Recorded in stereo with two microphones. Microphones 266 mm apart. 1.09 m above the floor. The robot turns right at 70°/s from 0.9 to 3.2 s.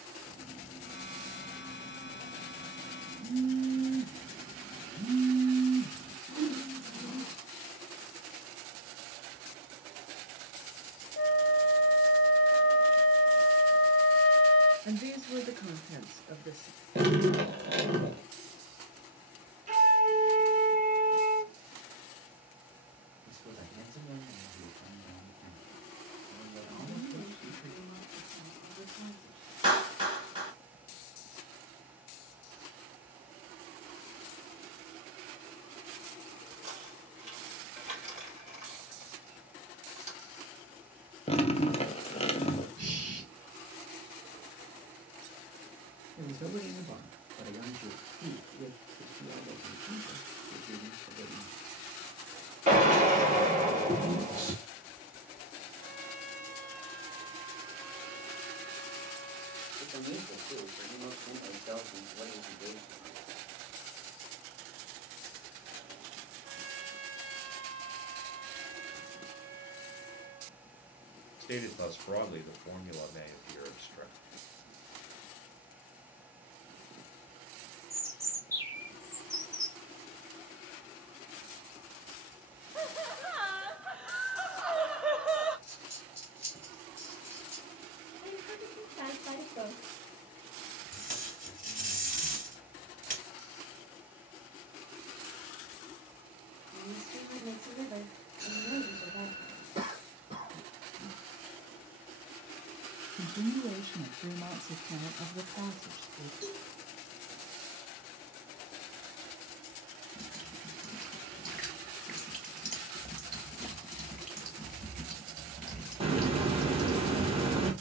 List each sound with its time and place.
0.3 s a phone buzzing: 170° left, 1.2 m; by 6.2 s 30° right, 1.2 m
6.3 s a whoosh: 5° right (ahead or behind), 3.5 m
11.2 s a flute: 50° left (ahead or behind), 0.6 m
14.8 s a woman speaking: 45° right (ahead or behind), 0.6 m
16.9 s dripping: 40° right (ahead or behind), 1.3 m
19.7 s a flute: 25° right (ahead or behind), 0.8 m
23.2 s a man speaking: 20° right (ahead or behind), 1.5 m
26.7 s a woman speaking: 50° right (ahead or behind), 1.6 m
29.6 s a clap: 15° right (ahead or behind), 2.5 m
36.6 s knocking: 25° right (ahead or behind), 1.7 m
41.3 s dripping: 25° left (ahead or behind), 0.6 m
42.8 s breathing: 60° right (ahead or behind), 1.4 m
46.2 s a man speaking: 30° right (ahead or behind), 1.7 m
52.7 s a drill: 25° right (ahead or behind), 2.5 m
55.8 s a trumpet: 15° right (ahead or behind), 3 m
59.8 s a man speaking: 20° right (ahead or behind), 1.8 m
66.4 s a trumpet: 50° right (ahead or behind), 1.0 m
71.4 s a man speaking: 40° left (ahead or behind), 0.9 m
77.9 s a bird: 10° right (ahead or behind), 1.4 m
82.8 s laughter: 5° right (ahead or behind), 0.7 m
85.7 s a dropped coin: 10° right (ahead or behind), 2.5 m
88.2 s a woman speaking: 15° right (ahead or behind), 2 m
90.9 s tape being pulled: 30° right (ahead or behind), 3.5 m
96.7 s a woman speaking: 15° right (ahead or behind), 1.6 m
98.4 s a bell: 15° right (ahead or behind), 2.5 m
99.8 s a cough: 20° right (ahead or behind), 2.5 m
103.2 s a woman speaking: 15° right (ahead or behind), 0.5 m
106.4 s a cowbell: 5° right (ahead or behind), 3 m
110.2 s dripping: centre (ahead or behind), 3.5 m
116.0 s a hiss: 20° right (ahead or behind), 1.3 m